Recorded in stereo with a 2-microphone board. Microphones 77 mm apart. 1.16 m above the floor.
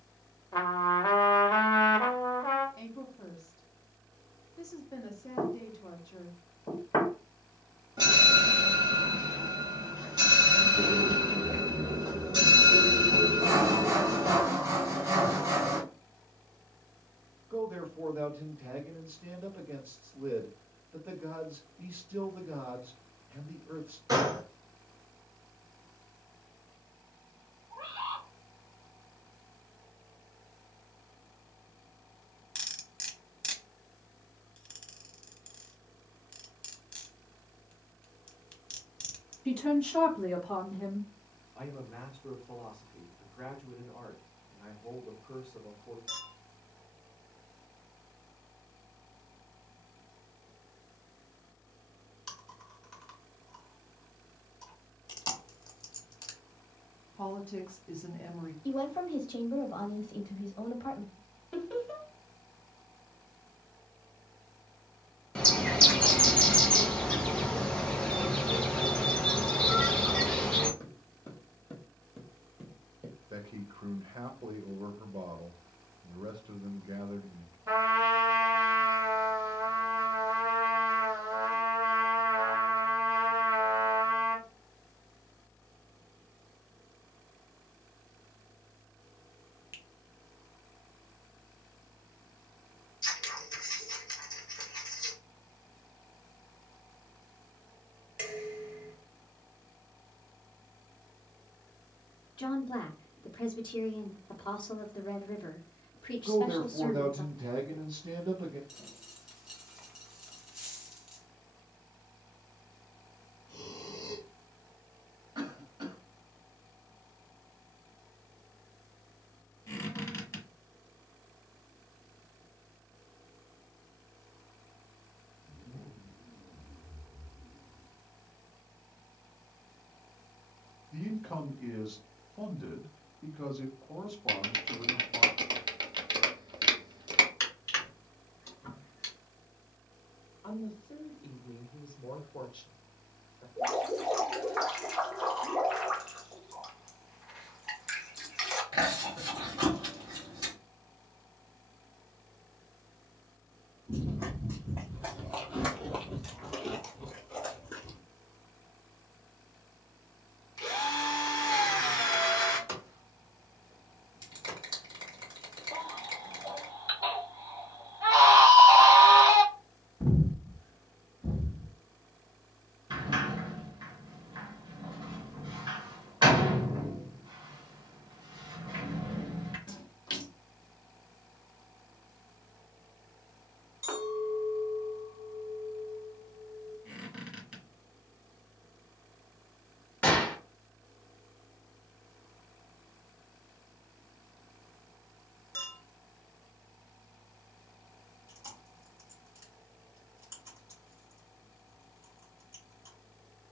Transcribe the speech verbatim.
April first. This has been a sad day to our church. Go therefore, thou Tintaggon, and stand up against Slid, that the gods be still the gods, and the earth still. He turned sharply upon him. I am a master of philosophy, a graduate in art, and I hold the purse of a fortune. Politics is an emery. He went from his chamber of audience into his own apartment. Becky crooned happily over her bottle, and the rest of them gathered in. John Black, the Presbyterian apostle of the Red River, preached Go special sermons. Go therefore, thou Tintaggon, and stand up again. The income is funded because it corresponds to the On the third evening, he was more fortunate.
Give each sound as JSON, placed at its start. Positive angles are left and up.
{"t": 0.5, "sound": "a trumpet", "side_deg": 60, "distance_m": 0.8}
{"t": 2.8, "sound": "a woman speaking", "side_deg": 50, "distance_m": 1.0}
{"t": 5.4, "sound": "knocking", "side_deg": 65, "distance_m": 1.1}
{"t": 8.0, "sound": "a bell", "side_deg": -65, "distance_m": 1.4}
{"t": 13.4, "sound": "sawing", "side_deg": -40, "distance_m": 2.5}
{"t": 17.5, "sound": "a man speaking", "side_deg": -25, "distance_m": 1.4}
{"t": 24.1, "sound": "a gunshot", "side_deg": -50, "distance_m": 0.9}
{"t": 27.7, "sound": "a bird", "side_deg": -50, "distance_m": 1.4}
{"t": 32.5, "sound": "cutlery clinking", "side_deg": 15, "distance_m": 0.7}
{"t": 39.5, "sound": "a woman speaking", "side_deg": 15, "distance_m": 1.2}
{"t": 41.5, "sound": "a man speaking", "side_deg": 15, "distance_m": 1.5}
{"t": 46.1, "sound": "a clink", "side_deg": -65, "distance_m": 1.0}
{"t": 52.3, "sound": "chewing", "side_deg": 5, "distance_m": 1.2}
{"t": 55.1, "sound": "chewing", "side_deg": 60, "distance_m": 0.8}
{"t": 57.1, "sound": "a woman speaking", "side_deg": 20, "distance_m": 0.9}
{"t": 58.6, "sound": "a woman speaking", "side_deg": 60, "distance_m": 1.0}
{"t": 61.5, "sound": "laughter", "side_deg": 10, "distance_m": 0.8}
{"t": 65.3, "sound": "a bird", "side_deg": 15, "distance_m": 0.8}
{"t": 70.8, "sound": "footsteps", "side_deg": 35, "distance_m": 1.7}
{"t": 73.3, "sound": "a man speaking", "side_deg": -80, "distance_m": 0.8}
{"t": 77.7, "sound": "a trumpet", "side_deg": -35, "distance_m": 2.5}
{"t": 89.7, "sound": "a finger snap", "side_deg": -35, "distance_m": 0.8}
{"t": 93.0, "sound": "scissors", "side_deg": 60, "distance_m": 1.2}
{"t": 98.2, "sound": "dishes clattering", "side_deg": -15, "distance_m": 1.8}
{"t": 102.4, "sound": "a woman speaking", "side_deg": 75, "distance_m": 0.8}
{"t": 106.2, "sound": "a man speaking", "side_deg": -70, "distance_m": 1.0}
{"t": 108.7, "sound": "a dropped coin", "side_deg": -5, "distance_m": 1.2}
{"t": 113.5, "sound": "breathing", "side_deg": 50, "distance_m": 1.2}
{"t": 115.3, "sound": "a cough", "side_deg": -75, "distance_m": 2.0}
{"t": 119.7, "sound": "a squeak", "side_deg": 35, "distance_m": 1.6}
{"t": 125.5, "sound": "a zipper", "side_deg": 30, "distance_m": 1.2}
{"t": 130.9, "sound": "a man speaking", "side_deg": 0, "distance_m": 1.3}
{"t": 134.3, "sound": "typing on a keyboard", "side_deg": -70, "distance_m": 0.5}
{"t": 137.4, "sound": "crushing", "side_deg": 40, "distance_m": 1.6}
{"t": 140.4, "sound": "a woman speaking", "side_deg": 85, "distance_m": 1.0}
{"t": 143.6, "sound": "dripping", "side_deg": -5, "distance_m": 1.2}
{"t": 148.7, "sound": "chewing", "side_deg": -60, "distance_m": 1.7}
{"t": 153.9, "sound": "running footsteps", "side_deg": -30, "distance_m": 1.9}
{"t": 160.6, "sound": "a drill", "side_deg": 55, "distance_m": 1.2}
{"t": 162.7, "sound": "hammering", "side_deg": -35, "distance_m": 2.0}
{"t": 164.2, "sound": "a finger snap", "side_deg": -75, "distance_m": 2.0}
{"t": 165.7, "sound": "a baby crying", "side_deg": -50, "distance_m": 2.0}
{"t": 170.0, "sound": "breathing", "side_deg": 30, "distance_m": 1.8}
{"t": 172.9, "sound": "a sliding door", "side_deg": -80, "distance_m": 1.3}
{"t": 179.7, "sound": "a splash", "side_deg": 65, "distance_m": 0.8}
{"t": 183.8, "sound": "a clink", "side_deg": -40, "distance_m": 2.5}
{"t": 186.8, "sound": "a squeak", "side_deg": -15, "distance_m": 1.6}
{"t": 190.0, "sound": "a gunshot", "side_deg": 20, "distance_m": 1.1}
{"t": 195.5, "sound": "a clink", "side_deg": 35, "distance_m": 0.8}
{"t": 198.3, "sound": "chewing", "side_deg": -35, "distance_m": 2.5}